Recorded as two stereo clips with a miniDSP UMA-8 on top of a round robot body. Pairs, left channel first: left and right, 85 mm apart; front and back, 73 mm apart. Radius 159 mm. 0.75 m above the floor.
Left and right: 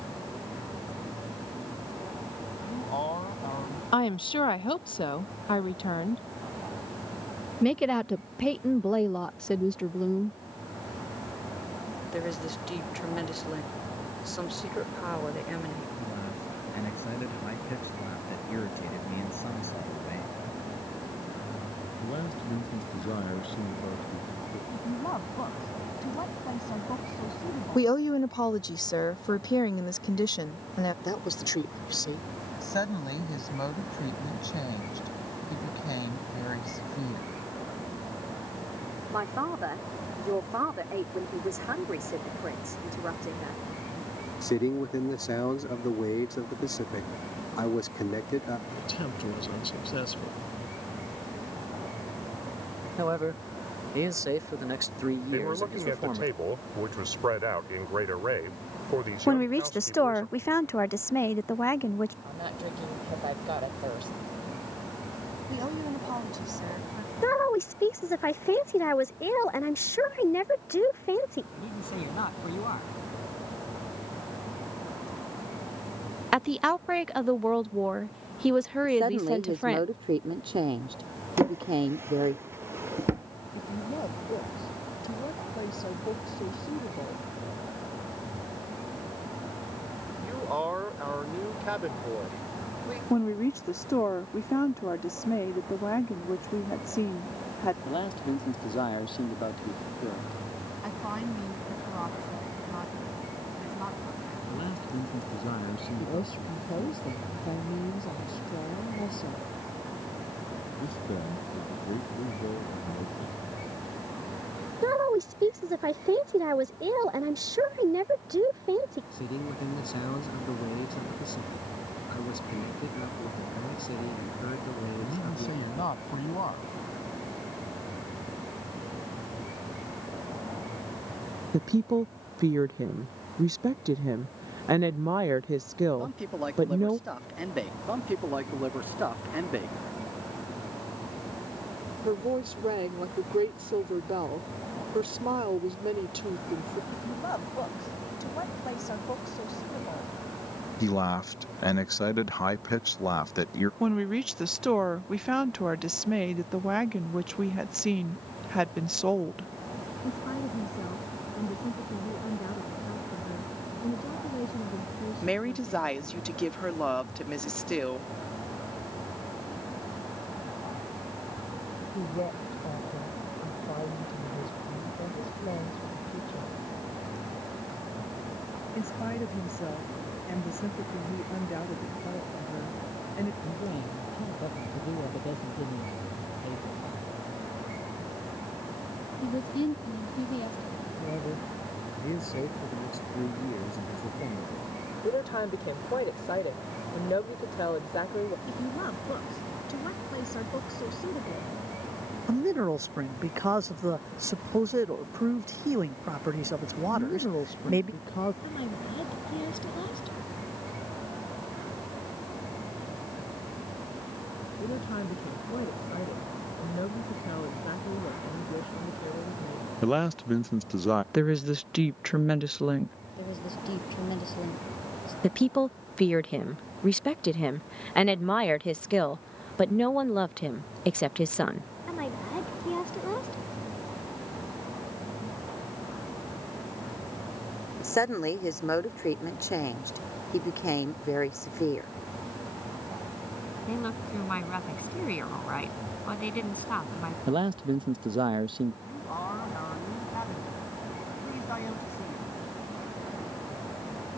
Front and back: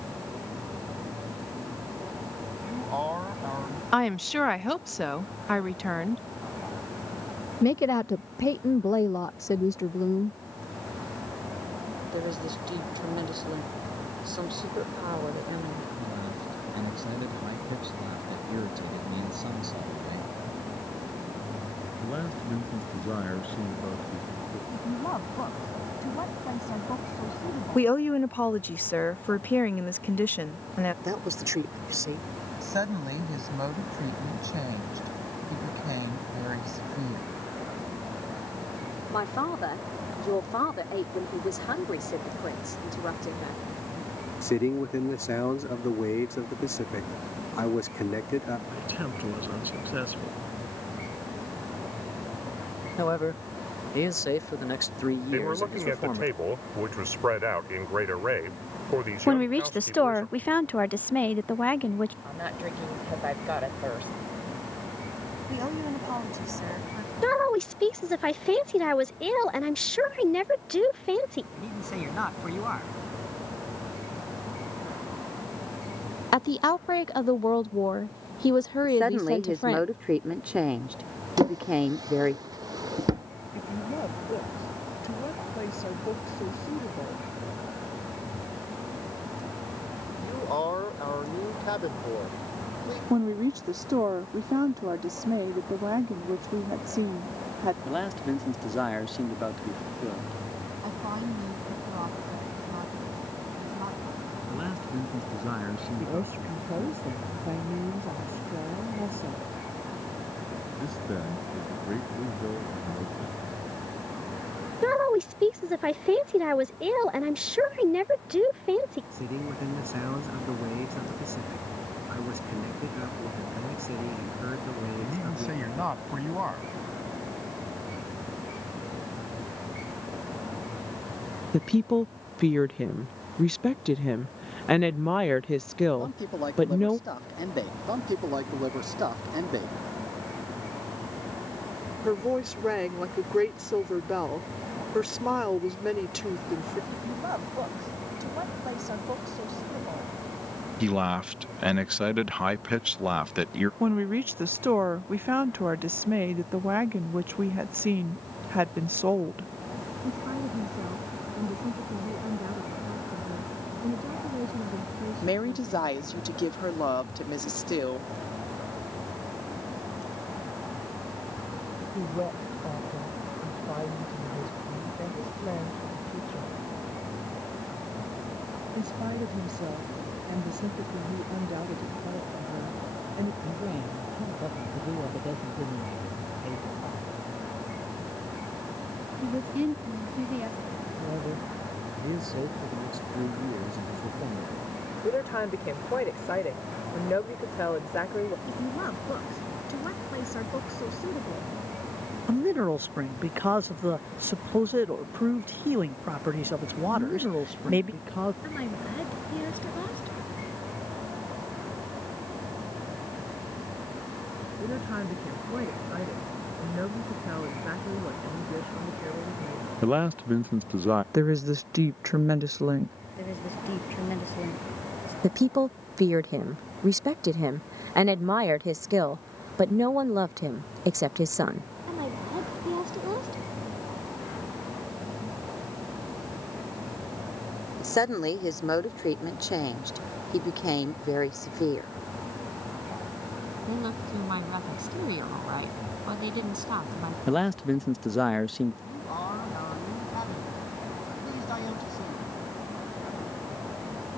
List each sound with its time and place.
2.6 s a man speaking: 105° left
3.9 s a woman speaking: 85° left
7.6 s a woman speaking: 10° left
12.1 s a woman speaking: straight behind
16.0 s a man speaking: 155° left
22.0 s a man speaking: 70° left
24.7 s a woman speaking: 45° left
27.8 s a woman speaking: 60° left
31.0 s a man speaking: 130° left
32.6 s a woman speaking: 135° left
39.1 s a man speaking: 30° right
44.4 s a man speaking: 45° left
48.7 s a man speaking: 110° left
53.0 s a man speaking: 40° right
55.3 s a man speaking: 130° right
59.3 s a woman speaking: 50° left
62.2 s a woman speaking: 115° right
65.5 s a woman speaking: 135° right
67.2 s a woman speaking: 70° left
71.5 s a man speaking: 80° left
76.3 s a woman speaking: 10° right
78.8 s a woman speaking: 110° right
81.4 s a drawer: 150° right
83.5 s a woman speaking: 45° left
90.2 s a man speaking: 15° right
93.1 s a woman speaking: 145° left
97.8 s a man speaking: 85° left
100.8 s a woman speaking: 170° right
104.5 s a man speaking: 100° left
106.0 s a woman speaking: 120° left
110.8 s a man speaking: 85° left
114.8 s a woman speaking: 105° right
119.1 s a man speaking: 120° left
125.0 s a man speaking: 100° left
131.5 s a woman speaking: 85° right
136.0 s a man speaking: 10° right
137.9 s a man speaking: 160° right
142.0 s a woman speaking: 100° right
146.9 s a woman speaking: 140° left
150.8 s a man speaking: 105° left
153.8 s a woman speaking: 165° right
160.0 s a woman speaking: 140° left
165.2 s a woman speaking: 10° left
171.9 s a woman speaking: 75° left
178.8 s a woman speaking: 155° left
183.4 s a man speaking: 100° left
189.2 s a woman speaking: 110° left
191.0 s a man speaking: 140° left
195.0 s a woman speaking: 55° left
198.5 s a woman speaking: 45° left
202.3 s a man speaking: 135° right
206.9 s a man speaking: 100° left
208.4 s a woman speaking: 65° left
214.6 s a woman speaking: 115° left
219.8 s a man speaking: straight behind
221.1 s a woman speaking: 170° right
223.2 s a woman speaking: 60° left
225.2 s a woman speaking: 165° left
231.9 s a woman speaking: 165° left
237.8 s a woman speaking: 30° left
243.7 s a woman speaking: 165° left
247.3 s a man speaking: 90° right
248.8 s a man speaking: 25° left